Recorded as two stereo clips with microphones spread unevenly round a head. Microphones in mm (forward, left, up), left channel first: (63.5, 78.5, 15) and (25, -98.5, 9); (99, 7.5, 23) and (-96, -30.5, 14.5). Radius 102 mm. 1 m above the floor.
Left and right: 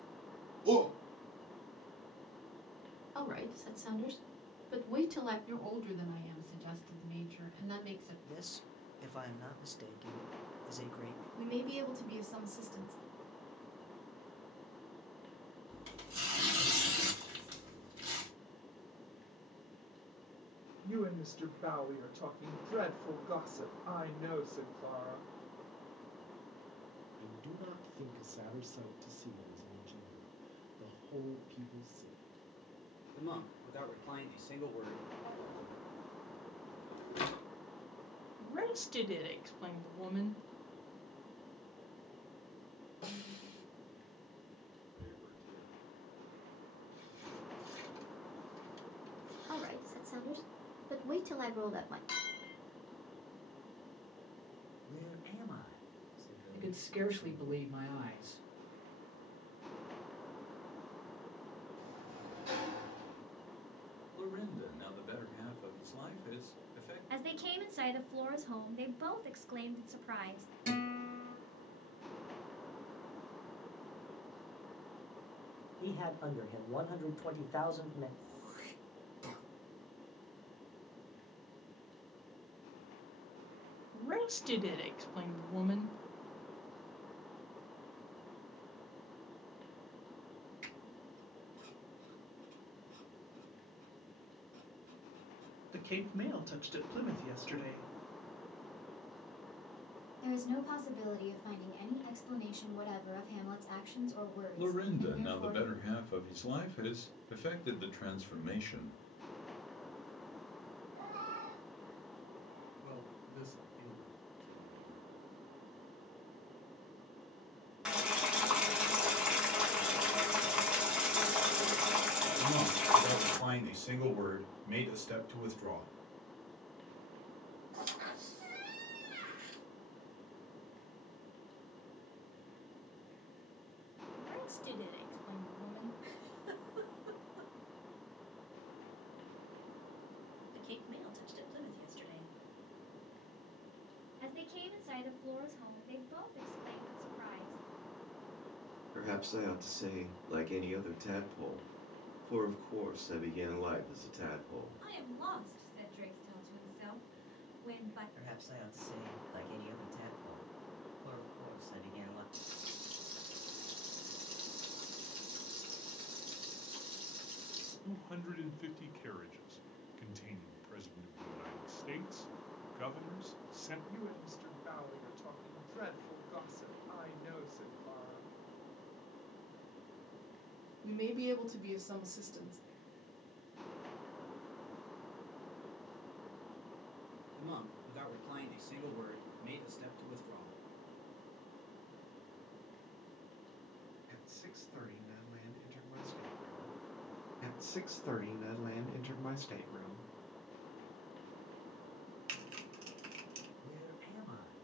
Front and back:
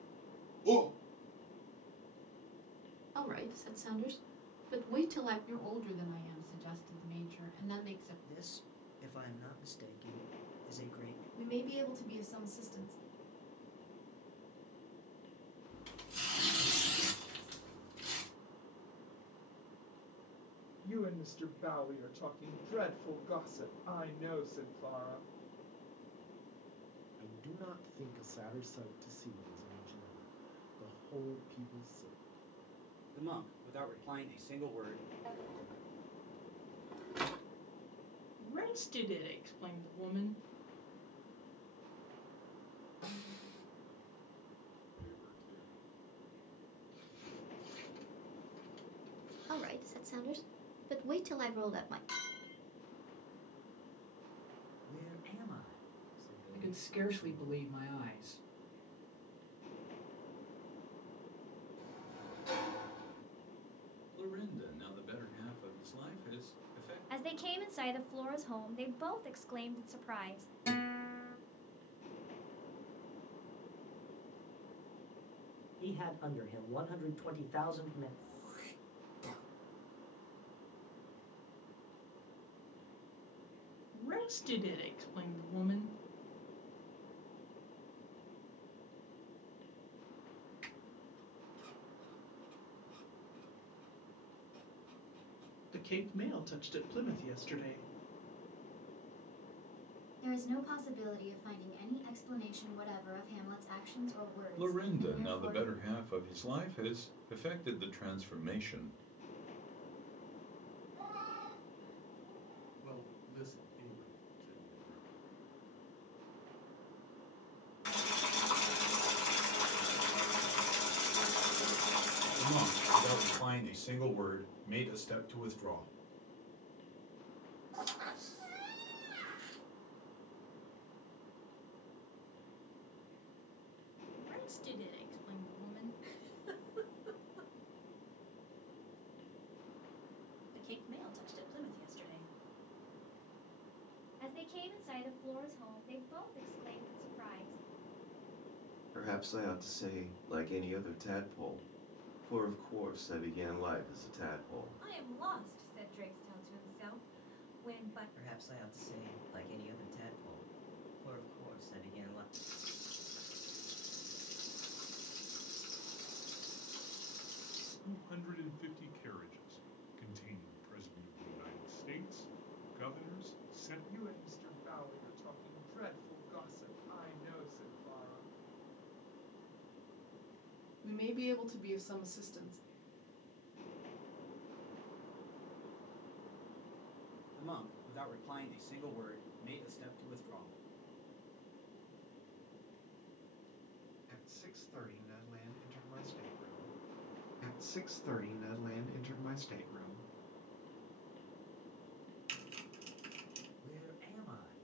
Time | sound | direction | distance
0.7 | a shout | 45° right | 1.6 m
3.1 | a woman speaking | 175° left | 0.8 m
5.5 | a woman speaking | 45° right | 2 m
8.2 | a man speaking | 15° right | 0.6 m
11.4 | a woman speaking | 50° right | 2 m
15.7 | tearing paper | 45° right | 2.5 m
20.8 | a woman speaking | 40° right | 0.9 m
27.2 | a man speaking | 100° right | 0.6 m
33.1 | a man speaking | 145° left | 0.5 m
35.2 | a drawer | 100° left | 0.5 m
38.4 | a woman speaking | 15° right | 0.9 m
43.0 | a snare drum | 30° left | 1.4 m
45.0 | tearing paper | 30° right | 1.4 m
49.5 | a woman speaking | 175° right | 0.5 m
52.1 | a clink | 15° left | 1.3 m
54.9 | a man speaking | 5° left | 1.0 m
56.5 | a man speaking | 35° right | 1.7 m
61.8 | a sliding door | 55° right | 1.9 m
64.1 | a man speaking | straight ahead | 1.2 m
67.1 | a woman speaking | 80° right | 0.6 m
70.7 | a guitar | 70° right | 1.4 m
75.8 | a man speaking | 5° left | 1.0 m
78.2 | throat clearing | 35° right | 1.8 m
83.9 | a woman speaking | 10° right | 0.7 m
90.6 | a squeak | 85° right | 1.2 m
95.7 | a woman speaking | 25° right | 1.2 m
100.2 | a woman speaking | 15° left | 1.4 m
104.6 | a man speaking | 115° left | 0.6 m
110.9 | a cat meowing | 110° right | 0.8 m
112.8 | a man speaking | 80° right | 1.8 m
117.8 | boiling | 15° right | 0.9 m
122.4 | a man speaking | 50° right | 1.9 m
127.7 | a squeak | 105° right | 0.7 m
134.2 | a woman speaking | straight ahead | 0.6 m
136.0 | a giggle | 85° right | 1.6 m
140.5 | a woman speaking | 95° right | 1.4 m
144.2 | a woman speaking | 75° right | 0.9 m
148.9 | a man speaking | 60° right | 1.4 m
154.8 | a woman speaking | 90° right | 1.7 m
158.2 | a man speaking | 50° right | 2 m
162.3 | frying | 40° right | 1.0 m
167.8 | a man speaking | 15° right | 0.6 m
173.9 | a woman speaking | 15° right | 1.0 m
180.8 | a woman speaking | 50° right | 0.8 m
187.4 | a man speaking | 65° right | 0.9 m
194.1 | a man speaking | 75° right | 1.7 m
197.4 | a man speaking | straight ahead | 0.7 m
202.3 | typing on a keyboard | 105° right | 0.7 m
203.6 | a man speaking | 90° right | 1.5 m